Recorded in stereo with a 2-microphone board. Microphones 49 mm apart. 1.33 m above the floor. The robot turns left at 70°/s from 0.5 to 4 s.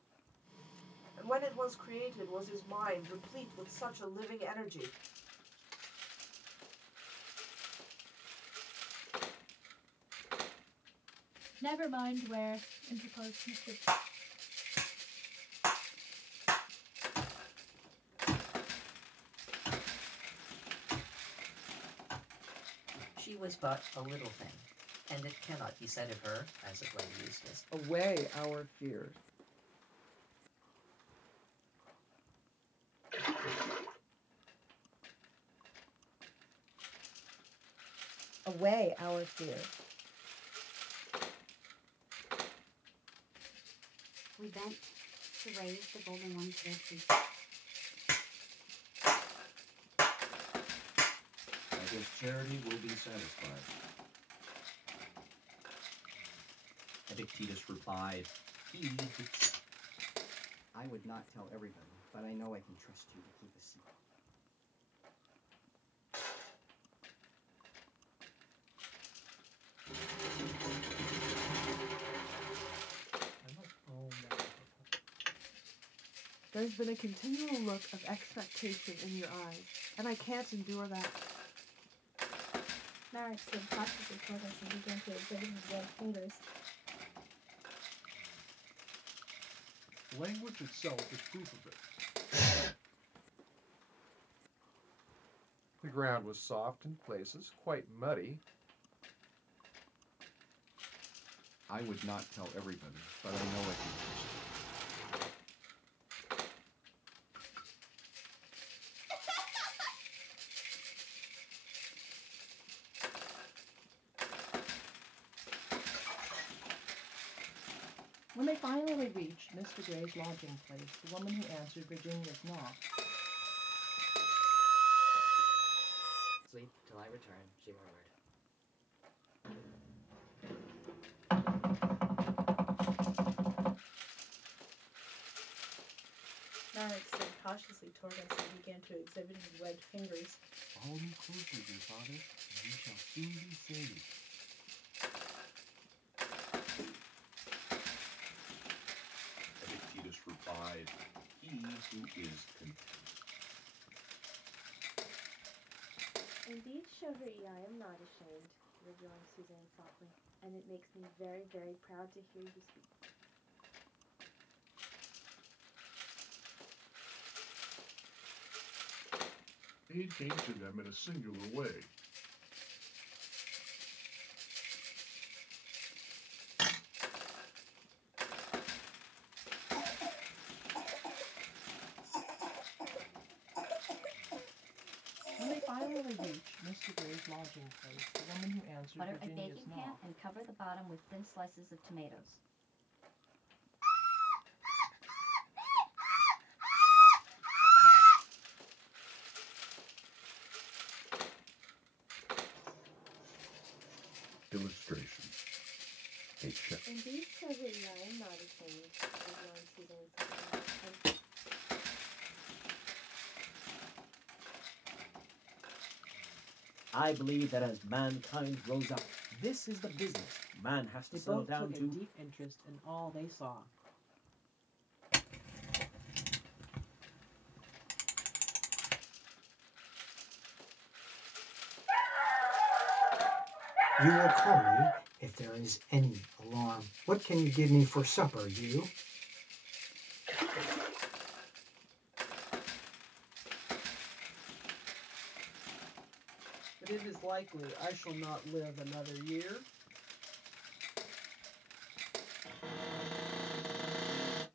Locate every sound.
1.2 s a woman speaking: 35° right, 1.4 m; by 5.0 s 125° left, 1.4 m
5.2 s a crack: 5° left (ahead or behind), 1.2 m
11.6 s a woman speaking: 30° right (ahead or behind), 1.1 m
13.9 s a clap: 55° right (ahead or behind), 0.6 m
17.1 s an alarm clock: 45° left (ahead or behind), 1.3 m
23.2 s a man speaking: 50° left (ahead or behind), 1.4 m
27.7 s a woman speaking: 35° left (ahead or behind), 0.6 m
33.1 s a splash: 25° left (ahead or behind), 1.0 m
38.5 s a woman speaking: 60° right (ahead or behind), 0.5 m
44.4 s a woman speaking: 10° left (ahead or behind), 1.0 m
47.1 s a clap: 55° left (ahead or behind), 1.0 m
51.8 s a man speaking: 35° left (ahead or behind), 1.3 m
57.1 s a man speaking: 60° left (ahead or behind), 1.0 m
59.3 s a rattle: 50° left (ahead or behind), 1.3 m
60.7 s a man speaking: 65° left (ahead or behind), 0.7 m
66.1 s a gunshot: 45° left (ahead or behind), 1.4 m
69.9 s dishes clattering: 35° left (ahead or behind), 1.4 m
73.4 s a man speaking: 45° left (ahead or behind), 1.2 m
74.9 s crushing: 10° left (ahead or behind), 0.9 m
76.5 s a woman speaking: 65° left (ahead or behind), 0.5 m
83.1 s a woman speaking: 75° left (ahead or behind), 1.0 m
90.1 s a man speaking: 15° left (ahead or behind), 0.6 m
92.3 s breathing: 70° left (ahead or behind), 0.8 m
95.8 s a man speaking: 45° right (ahead or behind), 0.5 m
101.7 s a man speaking: 30° left (ahead or behind), 0.6 m
103.3 s an explosion: 10° left (ahead or behind), 1.1 m
107.3 s knocking: 55° left (ahead or behind), 1.2 m
109.1 s laughter: 5° right (ahead or behind), 0.6 m
115.7 s crumpling: 50° left (ahead or behind), 1.6 m
118.3 s a woman speaking: 25° left (ahead or behind), 0.6 m
122.9 s a flute: 15° right (ahead or behind), 0.8 m
126.5 s a man speaking: 15° right (ahead or behind), 0.8 m
129.4 s footsteps: 40° left (ahead or behind), 1.8 m; by 132.3 s 10° left (ahead or behind), 1.6 m
131.3 s knocking: 25° left (ahead or behind), 1.0 m
136.7 s a woman speaking: 55° left (ahead or behind), 1.2 m
140.8 s a man speaking: 40° right (ahead or behind), 0.7 m
146.8 s a snare drum: 85° left, 0.8 m
149.6 s a man speaking: 45° left (ahead or behind), 1.2 m
156.5 s a woman speaking: 30° left (ahead or behind), 0.9 m
169.9 s a man speaking: 35° left (ahead or behind), 0.9 m
176.6 s a camera shutter: 25° left (ahead or behind), 1.0 m
179.7 s a cough: 70° left (ahead or behind), 1.3 m
185.4 s a woman speaking: 15° right (ahead or behind), 1.1 m
189.0 s a woman speaking: 30° right (ahead or behind), 0.9 m
193.8 s a scream: 65° left (ahead or behind), 1.3 m
202.5 s footsteps: 35° left (ahead or behind), 1.8 m; by 204.4 s 15° right (ahead or behind), 1.5 m
204.5 s a man speaking: 50° right (ahead or behind), 0.5 m
206.9 s a woman speaking: 60° left (ahead or behind), 0.8 m
211.1 s crushing: 30° right (ahead or behind), 1.0 m
216.9 s a man speaking: 65° left (ahead or behind), 0.7 m
221.1 s a woman speaking: 25° left (ahead or behind), 0.6 m
225.1 s a camera shutter: 35° left (ahead or behind), 0.6 m
231.9 s a dog barking: 30° left (ahead or behind), 1.0 m
234.0 s a man speaking: 60° left (ahead or behind), 1.1 m
240.3 s a splash: 30° right (ahead or behind), 0.8 m
246.8 s a woman speaking: 70° left (ahead or behind), 1.1 m
252.4 s a cupboard door: 20° left (ahead or behind), 1.1 m